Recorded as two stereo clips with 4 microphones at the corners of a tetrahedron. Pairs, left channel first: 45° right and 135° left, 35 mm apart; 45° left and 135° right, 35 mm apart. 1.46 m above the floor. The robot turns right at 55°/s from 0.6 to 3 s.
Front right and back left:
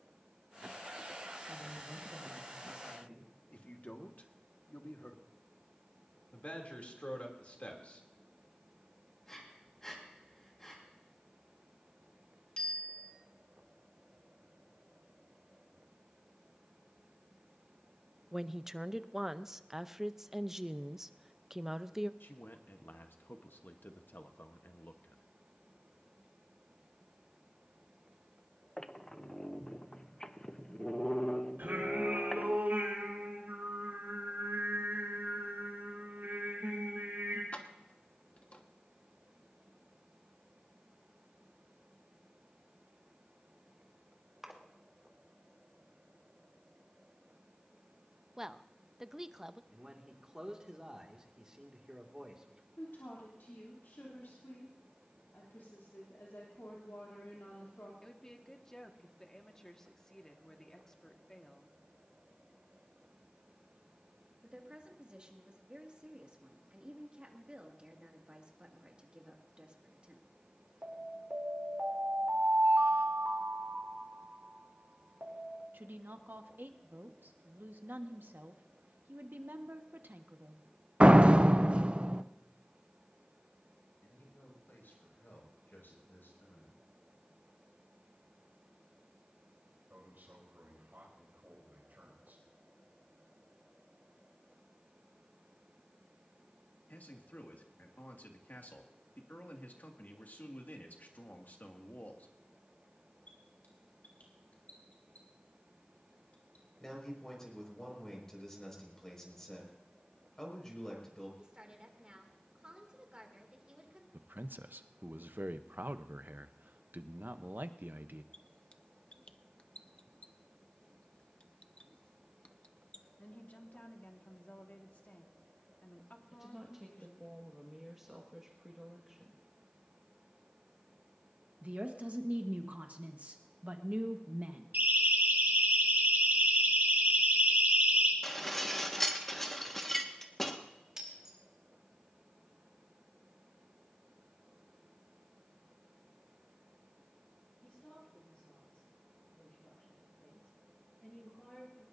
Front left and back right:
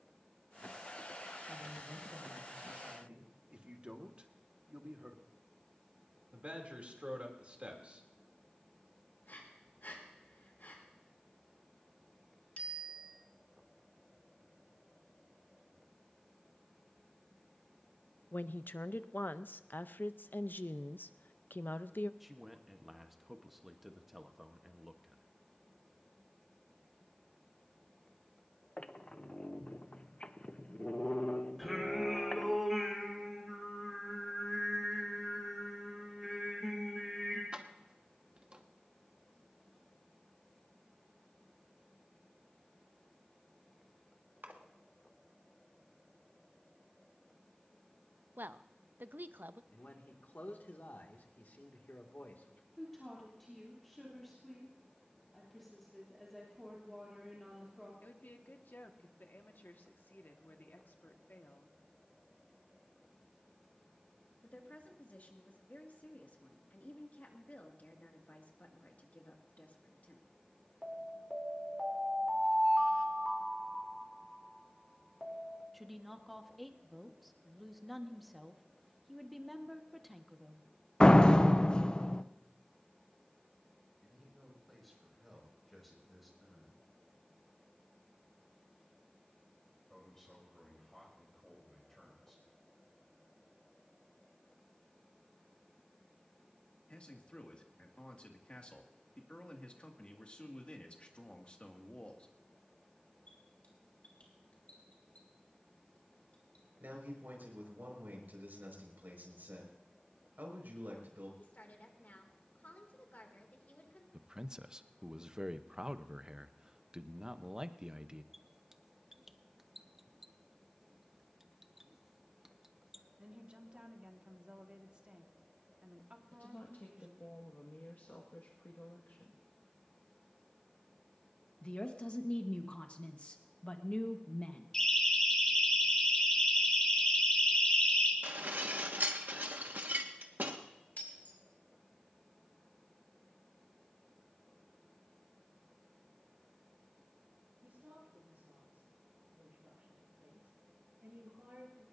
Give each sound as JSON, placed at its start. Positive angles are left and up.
{"t": 1.5, "sound": "a woman speaking", "azimuth_deg": 130, "distance_m": 6.5}
{"t": 3.5, "sound": "a man speaking", "azimuth_deg": -85, "distance_m": 1.6}
{"t": 6.3, "sound": "a man speaking", "azimuth_deg": -90, "distance_m": 3.0}
{"t": 9.2, "sound": "breathing", "azimuth_deg": 35, "distance_m": 3.5}
{"t": 12.6, "sound": "a bicycle bell", "azimuth_deg": 10, "distance_m": 3.0}
{"t": 18.3, "sound": "a woman speaking", "azimuth_deg": 60, "distance_m": 0.6}
{"t": 22.2, "sound": "a man speaking", "azimuth_deg": -55, "distance_m": 1.1}
{"t": 28.8, "sound": "a squeak", "azimuth_deg": 20, "distance_m": 0.6}
{"t": 31.6, "sound": "singing", "azimuth_deg": 130, "distance_m": 4.5}
{"t": 37.5, "sound": "keys jangling", "azimuth_deg": -85, "distance_m": 1.3}
{"t": 44.4, "sound": "a splash", "azimuth_deg": -140, "distance_m": 1.7}
{"t": 48.4, "sound": "a woman speaking", "azimuth_deg": -150, "distance_m": 0.7}
{"t": 49.7, "sound": "a man speaking", "azimuth_deg": 65, "distance_m": 2.0}
{"t": 52.8, "sound": "a woman speaking", "azimuth_deg": -45, "distance_m": 3.0}
{"t": 58.0, "sound": "a woman speaking", "azimuth_deg": 30, "distance_m": 1.6}
{"t": 64.4, "sound": "a woman speaking", "azimuth_deg": 80, "distance_m": 2.0}
{"t": 70.8, "sound": "an alarm", "azimuth_deg": 150, "distance_m": 3.0}
{"t": 75.7, "sound": "a woman speaking", "azimuth_deg": 130, "distance_m": 1.4}
{"t": 81.0, "sound": "a door slam", "azimuth_deg": 95, "distance_m": 0.5}
{"t": 84.0, "sound": "a man speaking", "azimuth_deg": -45, "distance_m": 5.5}
{"t": 89.9, "sound": "a man speaking", "azimuth_deg": 115, "distance_m": 3.5}
{"t": 96.9, "sound": "a man speaking", "azimuth_deg": -15, "distance_m": 2.0}
{"t": 103.3, "sound": "a squeak", "azimuth_deg": -5, "distance_m": 4.0}
{"t": 106.8, "sound": "a man speaking", "azimuth_deg": -120, "distance_m": 5.5}
{"t": 111.4, "sound": "a woman speaking", "azimuth_deg": 75, "distance_m": 2.5}
{"t": 114.1, "sound": "a man speaking", "azimuth_deg": 155, "distance_m": 0.8}
{"t": 118.3, "sound": "a squeak", "azimuth_deg": -65, "distance_m": 0.7}
{"t": 123.2, "sound": "a woman speaking", "azimuth_deg": -80, "distance_m": 1.8}
{"t": 126.3, "sound": "a woman speaking", "azimuth_deg": 60, "distance_m": 1.7}
{"t": 131.6, "sound": "a woman speaking", "azimuth_deg": 95, "distance_m": 1.2}
{"t": 134.7, "sound": "a siren", "azimuth_deg": 115, "distance_m": 7.5}
{"t": 138.2, "sound": "dishes clattering", "azimuth_deg": -125, "distance_m": 1.5}
{"t": 141.0, "sound": "breaking glass", "azimuth_deg": 65, "distance_m": 3.5}
{"t": 147.6, "sound": "a woman speaking", "azimuth_deg": -95, "distance_m": 8.5}